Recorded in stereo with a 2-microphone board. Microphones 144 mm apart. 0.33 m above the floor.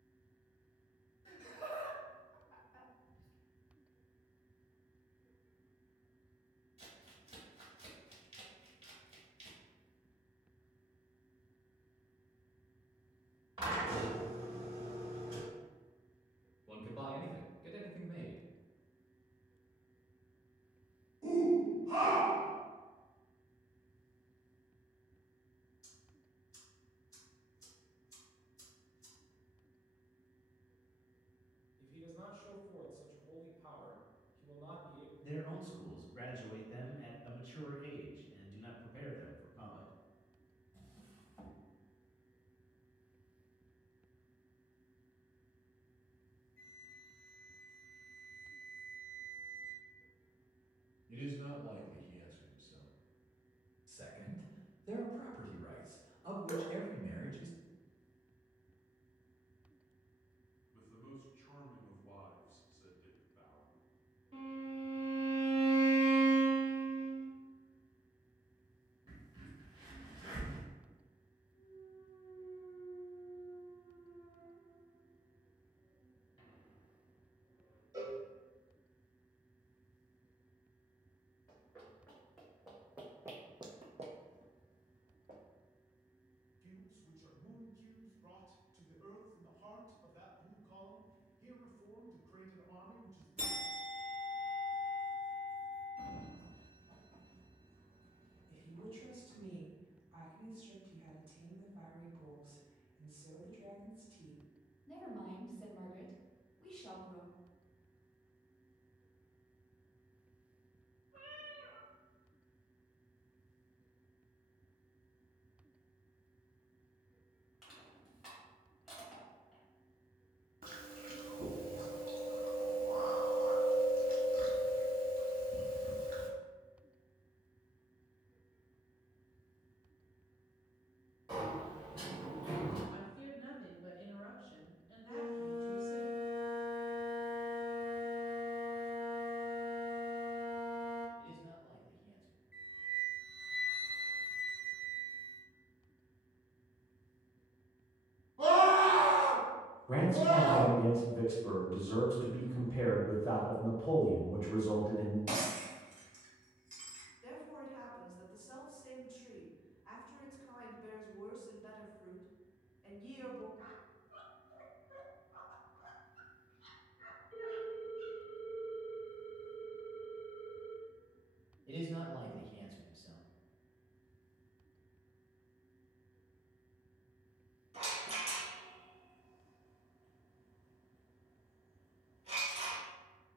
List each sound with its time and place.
1.2 s laughter: 40° left (ahead or behind), 1.7 m; by 2.9 s 10° left (ahead or behind), 2 m
3.0 s whispering: 35° right (ahead or behind), 1.7 m
6.8 s crumpling: 45° right (ahead or behind), 1.0 m
13.6 s a drill: 35° right (ahead or behind), 1.8 m
16.7 s a man speaking: centre (ahead or behind), 0.8 m
21.2 s a shout: 25° right (ahead or behind), 1.4 m
25.8 s ticking: 20° left (ahead or behind), 1.6 m
31.8 s a man speaking: 30° right (ahead or behind), 1.3 m
35.2 s a man speaking: 15° left (ahead or behind), 1.1 m
40.7 s a drawer: 15° left (ahead or behind), 0.7 m
46.6 s a flute: 65° right (ahead or behind), 1.1 m
51.1 s a man speaking: 65° right (ahead or behind), 2.0 m
53.9 s a man speaking: 30° right (ahead or behind), 1.7 m
56.5 s dripping: 50° left (ahead or behind), 0.5 m
60.7 s a man speaking: 15° left (ahead or behind), 1.0 m
64.3 s a violin: 45° right (ahead or behind), 1.2 m
69.1 s a crack: 30° right (ahead or behind), 1.2 m
71.5 s a clunk: 30° left (ahead or behind), 1.0 m
77.9 s a cowbell: 25° right (ahead or behind), 0.7 m
81.5 s running footsteps: 15° left (ahead or behind), 1.5 m; by 85.4 s 70° right (ahead or behind), 1.0 m
86.6 s a man speaking: 25° right (ahead or behind), 1.1 m
93.4 s a bell: 45° right (ahead or behind), 1.7 m
96.0 s a sliding door: 80° right, 0.6 m
98.5 s a woman speaking: 35° right (ahead or behind), 1.2 m
104.9 s a woman speaking: 5° left (ahead or behind), 1.2 m
111.1 s a cat meowing: 60° right (ahead or behind), 1.1 m
117.6 s crushing: centre (ahead or behind), 1.3 m
120.6 s chewing: 75° right (ahead or behind), 0.7 m
131.3 s a sliding door: 30° right (ahead or behind), 1.2 m
132.9 s a woman speaking: 30° left (ahead or behind), 1.7 m
135.1 s a flute: 35° left (ahead or behind), 0.6 m
141.2 s a man speaking: 40° right (ahead or behind), 1.7 m
142.5 s a flute: 60° left (ahead or behind), 1.0 m
148.4 s a scream: 40° right (ahead or behind), 2.0 m
149.9 s a man speaking: 20° left (ahead or behind), 1.1 m
155.3 s breaking glass: 60° right (ahead or behind), 1.1 m
157.2 s a woman speaking: 5° left (ahead or behind), 1.3 m
163.6 s a squeak: 70° right (ahead or behind), 0.7 m
167.3 s a ringtone: 45° left (ahead or behind), 1.8 m
171.7 s a man speaking: 25° right (ahead or behind), 1.3 m
177.7 s a rattle: 45° right (ahead or behind), 1.0 m